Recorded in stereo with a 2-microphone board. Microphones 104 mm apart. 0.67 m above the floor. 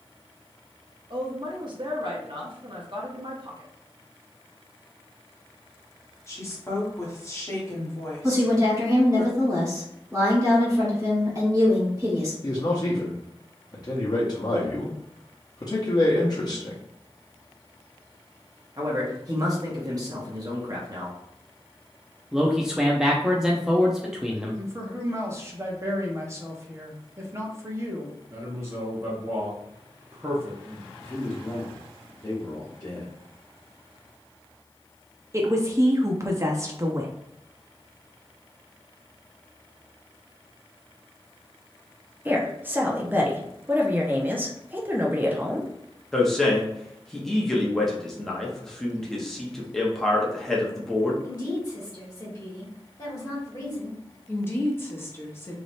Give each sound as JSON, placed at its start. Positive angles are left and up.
{"t": 1.1, "sound": "a woman speaking", "side_deg": -45, "distance_m": 0.9}
{"t": 6.3, "sound": "a woman speaking", "side_deg": 30, "distance_m": 1.3}
{"t": 8.2, "sound": "a woman speaking", "side_deg": -30, "distance_m": 2.0}
{"t": 12.4, "sound": "a man speaking", "side_deg": 40, "distance_m": 0.9}
{"t": 18.8, "sound": "a man speaking", "side_deg": -35, "distance_m": 1.0}
{"t": 22.3, "sound": "a man speaking", "side_deg": -5, "distance_m": 0.6}
{"t": 24.6, "sound": "a man speaking", "side_deg": -25, "distance_m": 0.9}
{"t": 28.3, "sound": "a man speaking", "side_deg": -25, "distance_m": 0.8}
{"t": 31.0, "sound": "a man speaking", "side_deg": 35, "distance_m": 1.5}
{"t": 35.3, "sound": "a woman speaking", "side_deg": -30, "distance_m": 0.5}
{"t": 42.2, "sound": "a woman speaking", "side_deg": -15, "distance_m": 0.7}
{"t": 46.1, "sound": "a man speaking", "side_deg": 5, "distance_m": 0.9}
{"t": 51.2, "sound": "a woman speaking", "side_deg": 35, "distance_m": 1.6}
{"t": 54.3, "sound": "a woman speaking", "side_deg": 25, "distance_m": 0.9}